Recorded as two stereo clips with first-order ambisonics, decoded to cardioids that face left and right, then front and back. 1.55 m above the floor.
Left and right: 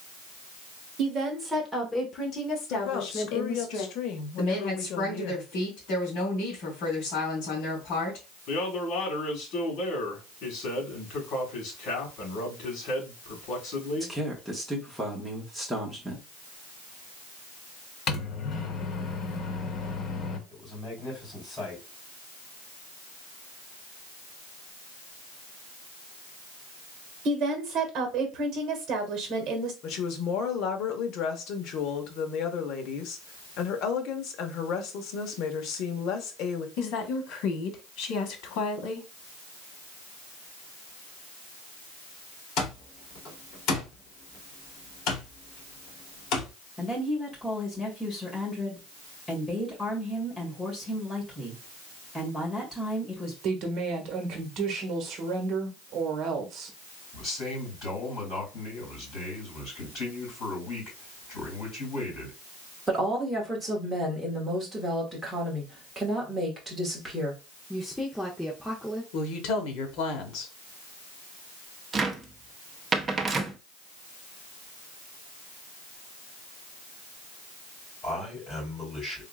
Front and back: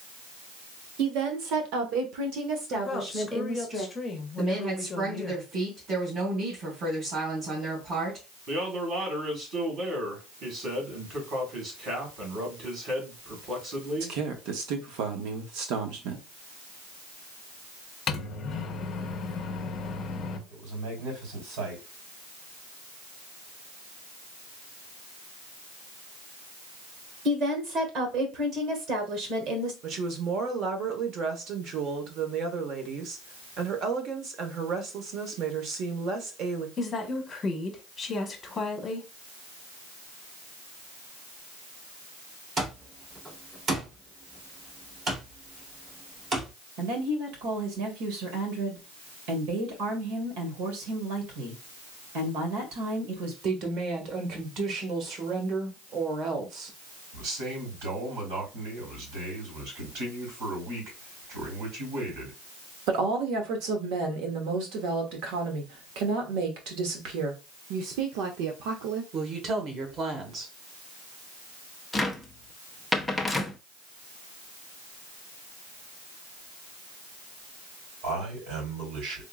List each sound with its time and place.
1.0 s a woman speaking: 150° right, 1.6 m; by 3.9 s 105° left, 2 m
2.9 s a woman speaking: 70° left, 0.8 m
4.4 s a woman speaking: 120° left, 1.9 m
8.5 s a man speaking: 130° left, 2 m
14.0 s a man speaking: 175° right, 1.2 m
18.1 s a microwave: 45° left, 0.8 m
20.5 s a man speaking: 165° left, 3.5 m
27.2 s a woman speaking: 135° right, 1.4 m
29.8 s a woman speaking: 130° left, 1.0 m
36.8 s a woman speaking: 75° left, 1.1 m
42.6 s an alarm clock: 120° left, 1.8 m
46.8 s a woman speaking: 170° left, 2 m
53.4 s a woman speaking: 130° right, 1.1 m
57.1 s a man speaking: 160° left, 3 m
62.9 s a woman speaking: 170° right, 1.5 m
67.7 s a woman speaking: 175° left, 0.7 m
69.1 s a woman speaking: 120° left, 1.1 m
71.9 s a cupboard door: 75° right, 0.5 m
78.0 s a man speaking: 165° left, 3 m